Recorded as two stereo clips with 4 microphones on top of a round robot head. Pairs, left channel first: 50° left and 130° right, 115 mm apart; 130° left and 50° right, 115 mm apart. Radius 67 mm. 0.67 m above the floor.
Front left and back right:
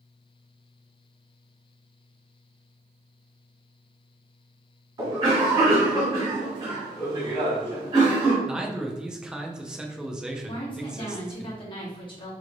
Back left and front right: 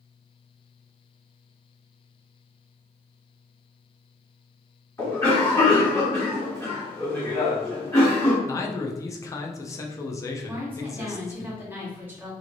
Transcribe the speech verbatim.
Neither of these kinds of centralization exists. Sit down and took out the knife which Bel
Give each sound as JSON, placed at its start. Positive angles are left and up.
{"t": 5.0, "sound": "a cough", "azimuth_deg": -175, "distance_m": 1.9}
{"t": 8.5, "sound": "a man speaking", "azimuth_deg": 155, "distance_m": 0.6}
{"t": 10.5, "sound": "a woman speaking", "azimuth_deg": 20, "distance_m": 1.3}